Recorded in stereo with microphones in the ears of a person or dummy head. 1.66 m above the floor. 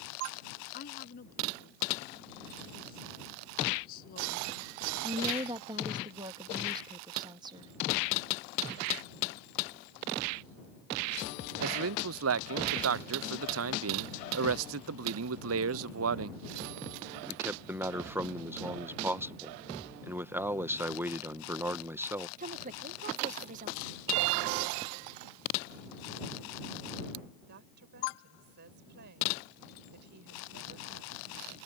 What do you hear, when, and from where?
0.7 s a woman speaking: 50° left (ahead or behind)
5.0 s a woman speaking: 25° right (ahead or behind)
11.6 s a man speaking: 85° right
17.3 s a man speaking: 10° right (ahead or behind)
22.4 s a woman speaking: 45° right (ahead or behind)
27.5 s a woman speaking: 60° right (ahead or behind)